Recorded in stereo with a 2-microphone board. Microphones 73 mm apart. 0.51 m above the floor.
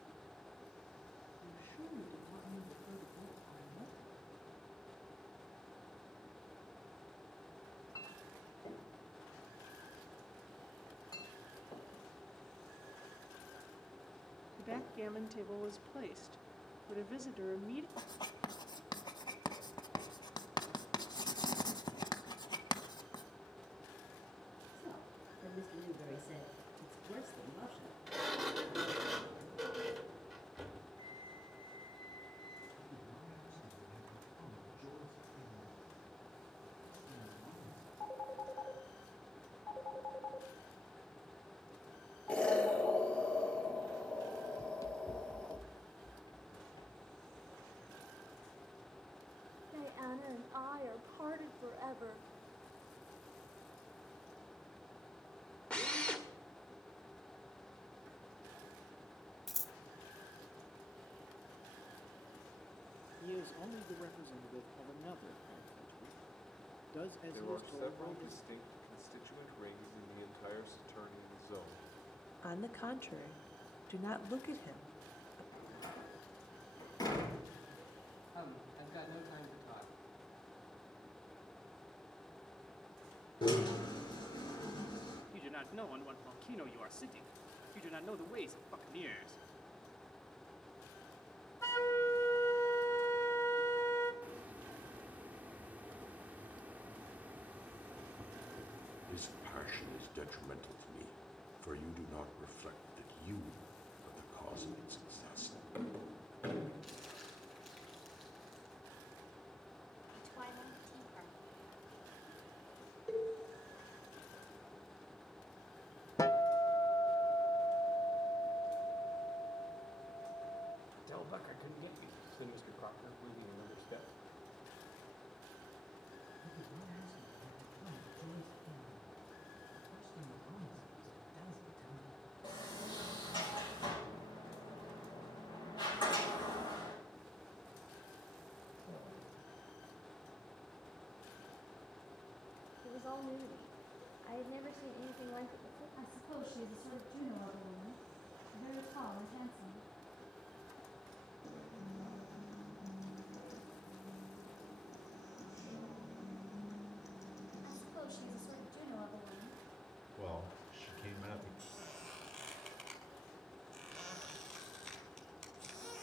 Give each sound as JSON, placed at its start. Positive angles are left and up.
{"t": 1.4, "sound": "a woman speaking", "side_deg": 25, "distance_m": 3.0}
{"t": 7.6, "sound": "a clink", "side_deg": 60, "distance_m": 2.0}
{"t": 14.6, "sound": "a woman speaking", "side_deg": 5, "distance_m": 0.9}
{"t": 18.0, "sound": "writing", "side_deg": 70, "distance_m": 1.0}
{"t": 24.8, "sound": "a woman speaking", "side_deg": -5, "distance_m": 6.5}
{"t": 28.1, "sound": "a sliding door", "side_deg": 0, "distance_m": 1.6}
{"t": 30.9, "sound": "a flute", "side_deg": 75, "distance_m": 9.0}
{"t": 32.8, "sound": "a man speaking", "side_deg": 30, "distance_m": 5.0}
{"t": 38.0, "sound": "a phone ringing", "side_deg": 25, "distance_m": 2.0}
{"t": 42.3, "sound": "an explosion", "side_deg": 15, "distance_m": 2.0}
{"t": 44.6, "sound": "running footsteps", "side_deg": 35, "distance_m": 0.6}
{"t": 49.7, "sound": "a woman speaking", "side_deg": -40, "distance_m": 0.8}
{"t": 55.7, "sound": "a drill", "side_deg": 15, "distance_m": 2.0}
{"t": 59.5, "sound": "scissors", "side_deg": 0, "distance_m": 0.6}
{"t": 63.2, "sound": "a man speaking", "side_deg": 25, "distance_m": 0.9}
{"t": 67.3, "sound": "a man speaking", "side_deg": 40, "distance_m": 1.7}
{"t": 72.4, "sound": "a woman speaking", "side_deg": 30, "distance_m": 1.2}
{"t": 75.5, "sound": "a door slam", "side_deg": 60, "distance_m": 6.0}
{"t": 78.3, "sound": "a man speaking", "side_deg": 60, "distance_m": 4.0}
{"t": 83.4, "sound": "a drill", "side_deg": 85, "distance_m": 7.0}
{"t": 85.3, "sound": "a man speaking", "side_deg": 10, "distance_m": 1.1}
{"t": 91.6, "sound": "a flute", "side_deg": 40, "distance_m": 1.1}
{"t": 94.2, "sound": "a hiss", "side_deg": -20, "distance_m": 0.7}
{"t": 99.1, "sound": "a man speaking", "side_deg": 20, "distance_m": 1.9}
{"t": 104.5, "sound": "running footsteps", "side_deg": 25, "distance_m": 9.0}
{"t": 106.8, "sound": "crumpling", "side_deg": 5, "distance_m": 9.5}
{"t": 110.1, "sound": "a woman speaking", "side_deg": 10, "distance_m": 3.0}
{"t": 113.1, "sound": "a cowbell", "side_deg": 0, "distance_m": 7.0}
{"t": 116.2, "sound": "a guitar", "side_deg": 45, "distance_m": 0.7}
{"t": 121.0, "sound": "a man speaking", "side_deg": 60, "distance_m": 2.5}
{"t": 126.4, "sound": "a man speaking", "side_deg": 15, "distance_m": 8.5}
{"t": 132.4, "sound": "a sliding door", "side_deg": 75, "distance_m": 7.5}
{"t": 138.8, "sound": "a man speaking", "side_deg": 80, "distance_m": 8.5}
{"t": 142.8, "sound": "a woman speaking", "side_deg": 35, "distance_m": 1.8}
{"t": 146.0, "sound": "a woman speaking", "side_deg": 65, "distance_m": 3.5}
{"t": 151.4, "sound": "a guitar", "side_deg": 45, "distance_m": 4.5}
{"t": 157.6, "sound": "a woman speaking", "side_deg": 60, "distance_m": 3.0}
{"t": 160.2, "sound": "a man speaking", "side_deg": 0, "distance_m": 1.8}
{"t": 161.6, "sound": "a squeak", "side_deg": 10, "distance_m": 4.0}